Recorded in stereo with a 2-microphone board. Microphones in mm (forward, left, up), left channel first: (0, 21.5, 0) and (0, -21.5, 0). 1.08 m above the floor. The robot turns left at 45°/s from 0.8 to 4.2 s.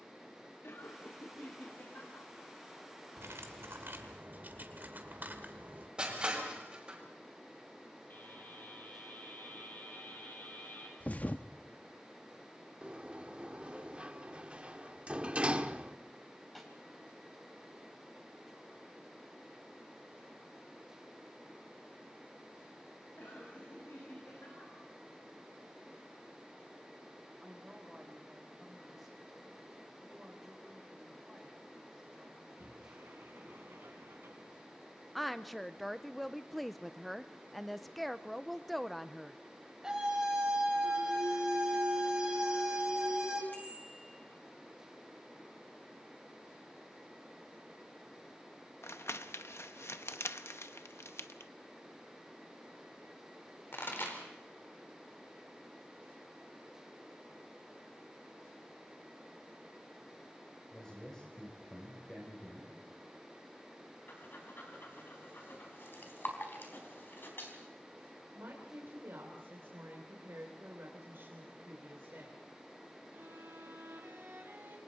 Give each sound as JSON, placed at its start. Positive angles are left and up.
{"t": 0.6, "sound": "laughter", "azimuth_deg": 95, "distance_m": 3.0}
{"t": 3.2, "sound": "cutlery clinking", "azimuth_deg": -90, "distance_m": 2.0}
{"t": 6.0, "sound": "crushing", "side_deg": -20, "distance_m": 5.0}
{"t": 8.1, "sound": "a buzzer", "side_deg": 45, "distance_m": 4.5}
{"t": 11.0, "sound": "a thud", "side_deg": 35, "distance_m": 0.6}
{"t": 12.8, "sound": "a sliding door", "side_deg": -25, "distance_m": 0.8}
{"t": 16.6, "sound": "a snare drum", "side_deg": 5, "distance_m": 3.5}
{"t": 23.2, "sound": "laughter", "side_deg": 60, "distance_m": 6.5}
{"t": 27.4, "sound": "a woman speaking", "side_deg": -5, "distance_m": 4.0}
{"t": 32.4, "sound": "a sliding door", "side_deg": -75, "distance_m": 4.0}
{"t": 35.1, "sound": "a woman speaking", "side_deg": 0, "distance_m": 0.5}
{"t": 39.8, "sound": "a scream", "side_deg": -15, "distance_m": 5.0}
{"t": 43.5, "sound": "a bicycle bell", "side_deg": 35, "distance_m": 10.0}
{"t": 48.8, "sound": "crumpling", "side_deg": 75, "distance_m": 0.7}
{"t": 53.7, "sound": "a pop", "side_deg": 65, "distance_m": 4.0}
{"t": 60.7, "sound": "a man speaking", "side_deg": 15, "distance_m": 3.5}
{"t": 64.1, "sound": "breathing", "side_deg": 50, "distance_m": 4.0}
{"t": 68.3, "sound": "a woman speaking", "side_deg": -60, "distance_m": 3.5}
{"t": 73.1, "sound": "a violin", "side_deg": -60, "distance_m": 3.0}